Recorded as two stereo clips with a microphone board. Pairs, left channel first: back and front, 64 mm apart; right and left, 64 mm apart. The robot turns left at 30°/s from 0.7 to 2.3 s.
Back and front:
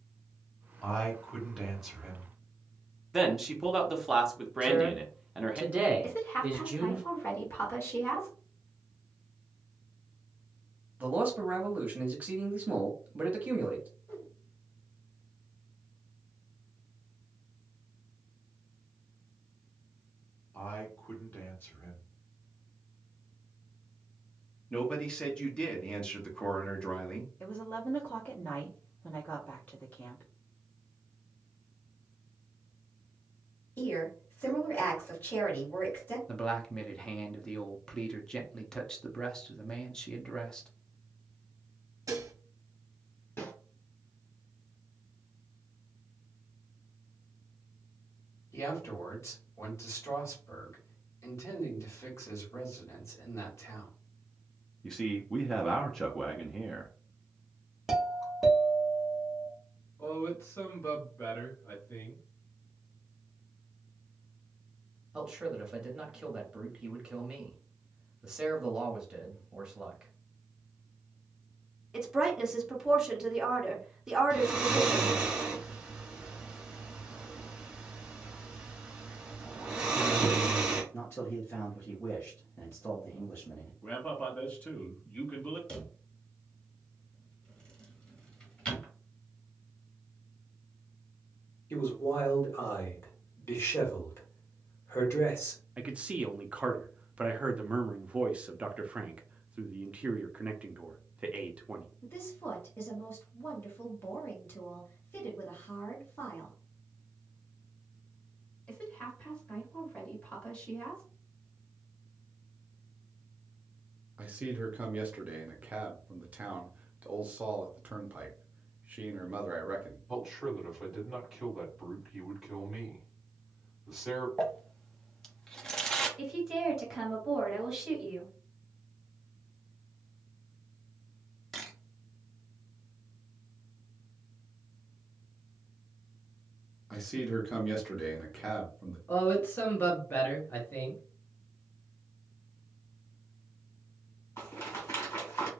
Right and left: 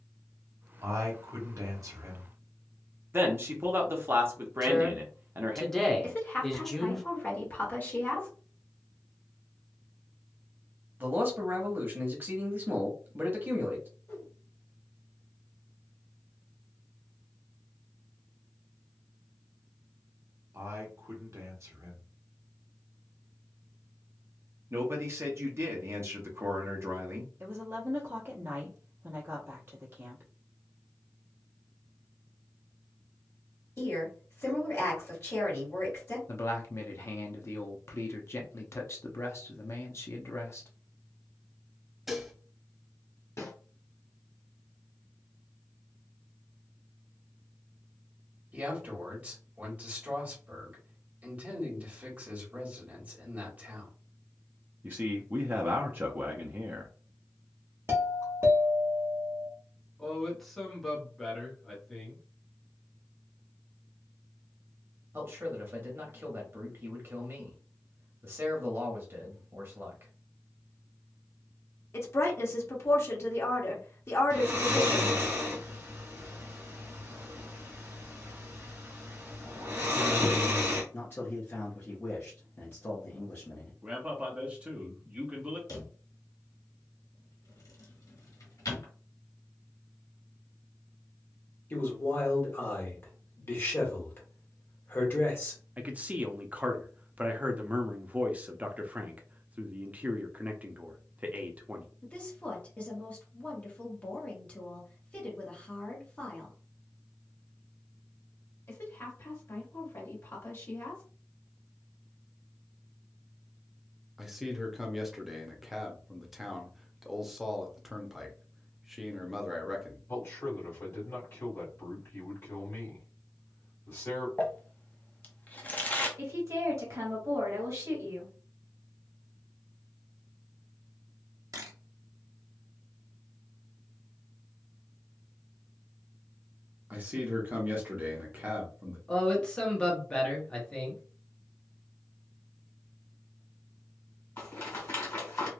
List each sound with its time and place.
0.8 s a man speaking: 115° left, 1.2 m; by 2.3 s 70° left, 1.2 m
3.1 s a man speaking: 80° left, 0.8 m
4.6 s a man speaking: 20° right, 0.7 m
6.0 s a woman speaking: 145° right, 1.6 m
11.0 s a man speaking: 50° left, 1.0 m
14.1 s a whoosh: 125° right, 1.7 m
20.5 s a man speaking: 125° left, 1.2 m
24.7 s a man speaking: 110° left, 0.8 m
27.4 s a woman speaking: 125° left, 1.1 m
33.8 s a woman speaking: 135° right, 2.0 m
36.3 s a man speaking: 105° right, 0.7 m
42.1 s dishes clattering: straight ahead, 0.7 m
43.4 s a snare drum: 130° right, 1.5 m
48.5 s a man speaking: 155° left, 1.6 m
54.8 s a man speaking: 105° left, 0.5 m
57.9 s a doorbell: 85° left, 1.2 m
60.0 s a man speaking: 175° right, 1.2 m
65.1 s a man speaking: 70° left, 1.3 m
71.9 s a woman speaking: 80° right, 0.9 m
74.3 s snoring: 70° left, 1.5 m
80.9 s a man speaking: 140° right, 1.2 m
83.8 s a man speaking: 140° left, 1.1 m
85.7 s a drawer: 110° right, 1.5 m
91.7 s a man speaking: 140° right, 1.5 m
95.8 s a man speaking: 45° left, 0.5 m
102.0 s a woman speaking: 150° right, 1.3 m
108.7 s a woman speaking: 115° right, 1.7 m
114.2 s a man speaking: 5° left, 0.7 m
120.1 s a man speaking: 90° right, 1.6 m
124.4 s crumpling: 115° right, 0.6 m
126.2 s a woman speaking: 80° left, 1.5 m
131.5 s a camera shutter: 95° left, 0.9 m
136.9 s a man speaking: 95° left, 1.0 m
139.1 s a man speaking: 150° right, 1.0 m
144.4 s a rattle: 140° right, 1.8 m